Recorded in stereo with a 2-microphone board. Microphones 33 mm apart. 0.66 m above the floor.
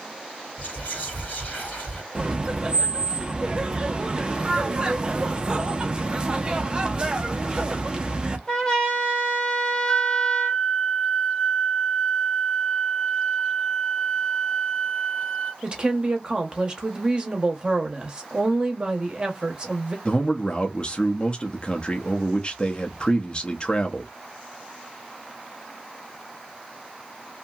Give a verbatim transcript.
It can be accomplished with reasonable thoroughness only by the efforts of... The homeward route was through most of the country over which they had previously traveled.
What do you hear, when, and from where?
0.6 s whispering: 45° left (ahead or behind), 1.8 m
2.1 s laughter: 30° right (ahead or behind), 0.6 m
8.5 s a trumpet: 15° left (ahead or behind), 1.6 m
9.9 s a flute: 15° left (ahead or behind), 1.9 m
15.6 s a woman speaking: 30° right (ahead or behind), 0.8 m
20.1 s a man speaking: 30° left (ahead or behind), 0.5 m